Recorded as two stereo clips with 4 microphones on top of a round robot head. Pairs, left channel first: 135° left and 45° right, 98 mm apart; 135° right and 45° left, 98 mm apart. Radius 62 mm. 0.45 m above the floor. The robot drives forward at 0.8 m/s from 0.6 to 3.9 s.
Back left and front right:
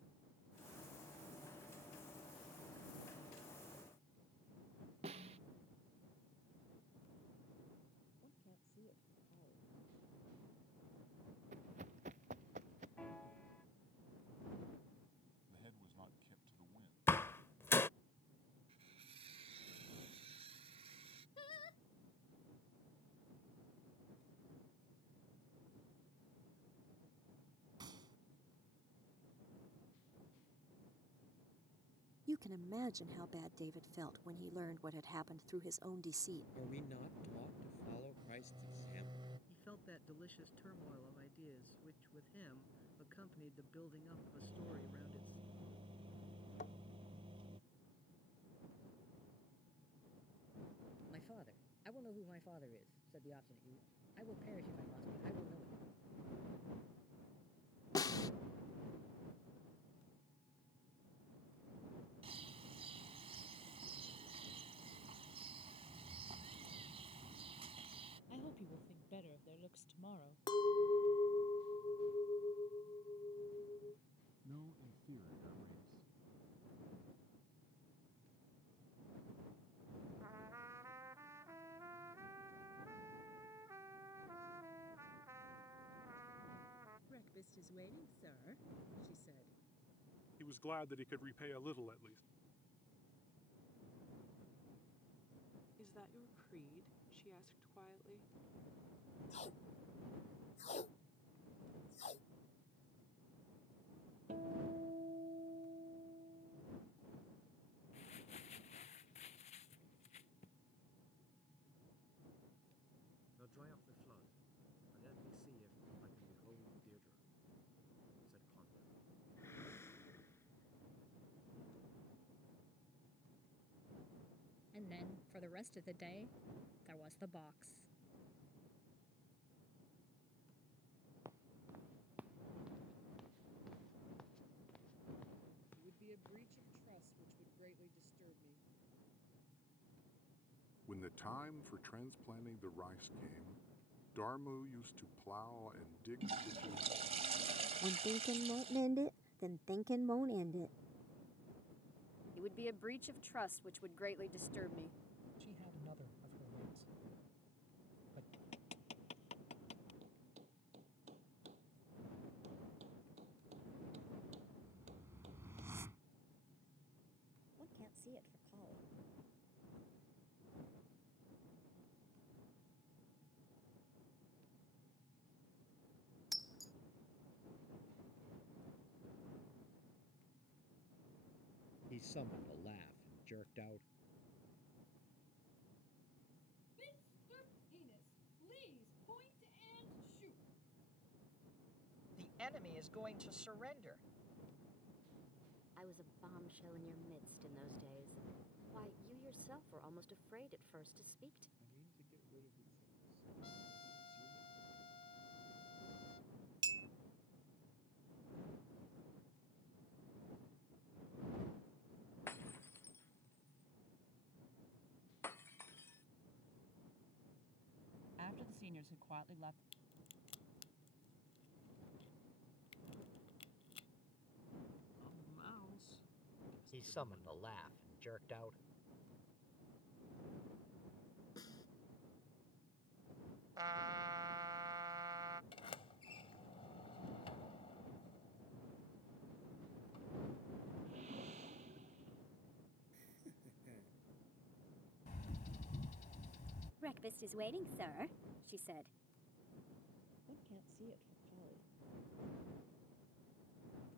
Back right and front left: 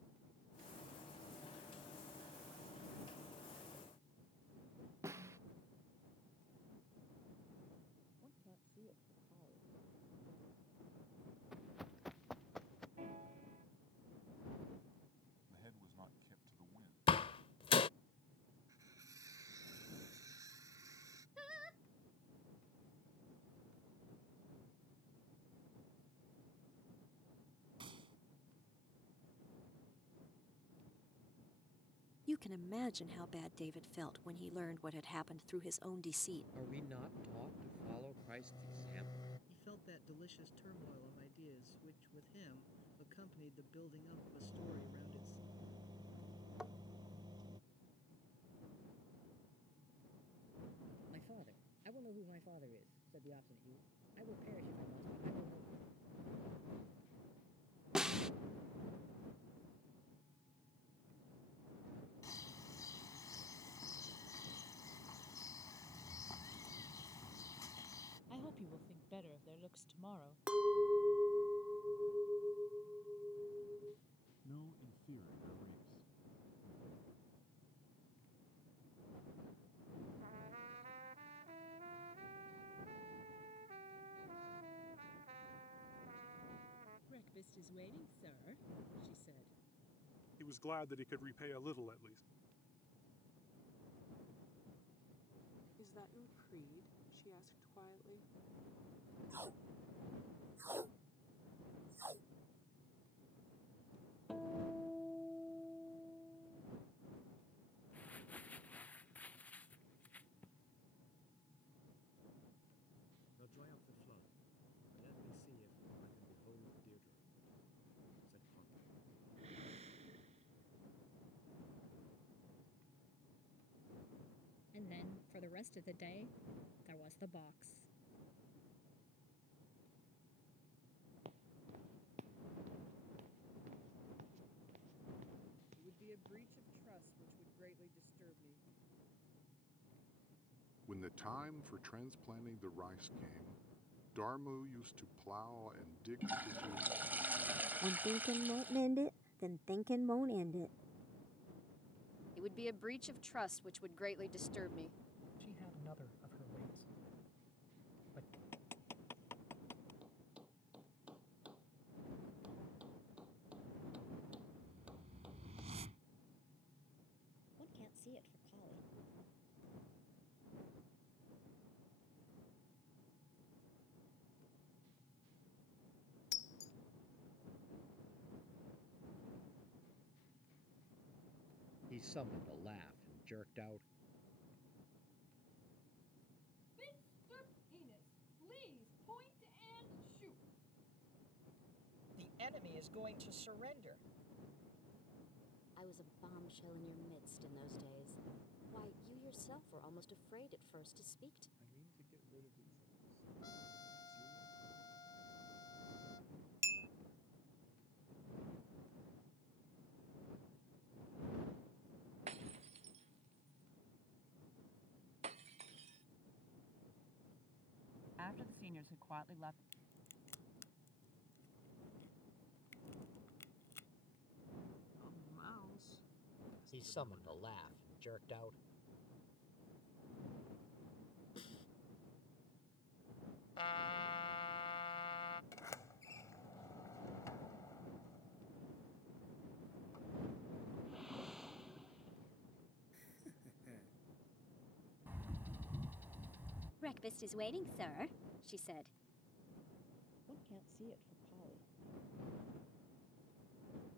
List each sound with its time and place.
5.0 s a snare drum: 20° right
8.2 s a woman speaking: 120° left
11.5 s running footsteps: 40° right; by 12.9 s 50° right
13.0 s a piano: 55° left
15.5 s a man speaking: 5° right
17.1 s a door slam: 160° right
18.7 s cutlery clinking: 15° right
21.4 s singing: 125° left
27.8 s a gunshot: 5° left
32.3 s a woman speaking: 40° right
36.5 s a man speaking: 125° left
38.2 s a microwave: 85° right
39.5 s a man speaking: 150° right
44.4 s a microwave: 5° right
46.6 s tapping: 130° left
51.1 s a man speaking: 50° left
58.0 s a snare drum: 125° left
62.2 s a bird: 75° right
68.3 s a woman speaking: 140° left
70.5 s a clink: 120° left
74.4 s a man speaking: 95° right
80.2 s a trumpet: 20° left
87.1 s a woman speaking: 165° right
90.4 s a man speaking: 170° right
95.8 s a woman speaking: 150° right
99.3 s tape being pulled: 115° left
104.3 s a guitar: 45° right
107.9 s crumpling: 150° left
113.4 s a man speaking: 130° right
119.4 s a whoosh: 65° left
124.7 s a woman speaking: 135° right
131.2 s footsteps: 20° left; by 136.8 s 65° left
135.8 s a woman speaking: 25° right
140.9 s a man speaking: 100° left
146.2 s a toilet flushing: 25° right
147.8 s a woman speaking: 5° right
152.4 s a woman speaking: 155° left
155.4 s a man speaking: 60° right
158.3 s hammering: 155° left
160.0 s a thud: 35° right
164.6 s a whoosh: 20° left
167.6 s a woman speaking: 115° right
176.3 s breaking glass: 135° right
181.9 s a man speaking: 125° left
186.8 s a shout: 145° left
192.2 s a man speaking: 35° left
195.8 s a woman speaking: 120° right
201.6 s a man speaking: 20° right
203.4 s a trumpet: 170° left
206.6 s a clink: 15° right
212.3 s breaking glass: 65° left
218.2 s a woman speaking: 30° right
219.7 s a crack: 160° left
225.0 s a man speaking: 170° left
226.7 s a man speaking: 150° right
231.4 s a snare drum: 170° right
233.6 s a trumpet: 100° right
235.5 s a sliding door: 165° left
240.8 s a whoosh: 40° right
242.9 s laughter: 45° right
245.1 s a bird: 120° left
246.8 s a woman speaking: 65° right
250.3 s a woman speaking: 50° right